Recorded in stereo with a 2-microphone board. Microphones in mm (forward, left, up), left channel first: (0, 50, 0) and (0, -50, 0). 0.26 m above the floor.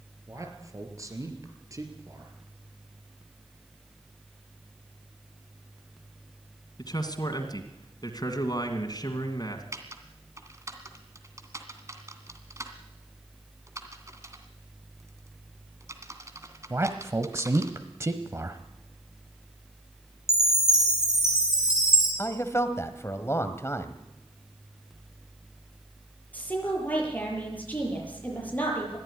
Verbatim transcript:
white folks in particular. The chests were empty, their treasure lying in a shimmering mass. White folks in particular. I have felt that for a long time. Single white hair means genius. It must not be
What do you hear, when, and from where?
0.3 s a man speaking: 35° right (ahead or behind), 4 m
6.8 s a man speaking: 45° left (ahead or behind), 2.5 m
9.7 s typing on a keyboard: 30° right (ahead or behind), 2.5 m
16.7 s a man speaking: 30° right (ahead or behind), 1.2 m
20.3 s a chime: 5° right (ahead or behind), 5 m
22.2 s a man speaking: 25° left (ahead or behind), 1.7 m
26.3 s a woman speaking: 15° left (ahead or behind), 8 m